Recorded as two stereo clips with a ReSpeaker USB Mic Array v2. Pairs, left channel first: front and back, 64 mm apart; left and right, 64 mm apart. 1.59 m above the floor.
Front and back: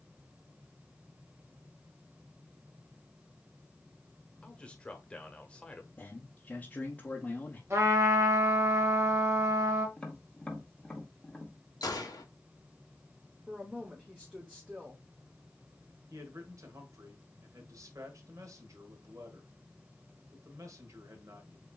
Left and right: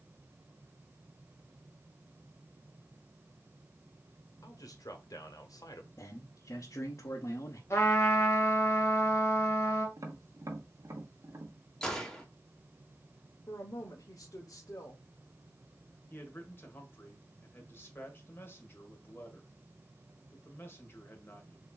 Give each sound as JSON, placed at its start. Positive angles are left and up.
{"t": 4.4, "sound": "a man speaking", "azimuth_deg": 75, "distance_m": 1.1}
{"t": 6.0, "sound": "a man speaking", "azimuth_deg": 65, "distance_m": 0.9}
{"t": 7.7, "sound": "a trumpet", "azimuth_deg": 135, "distance_m": 1.9}
{"t": 10.0, "sound": "tapping", "azimuth_deg": -70, "distance_m": 1.2}
{"t": 11.8, "sound": "a gunshot", "azimuth_deg": 5, "distance_m": 1.2}
{"t": 13.5, "sound": "a woman speaking", "azimuth_deg": 105, "distance_m": 1.1}
{"t": 16.1, "sound": "a man speaking", "azimuth_deg": 145, "distance_m": 1.6}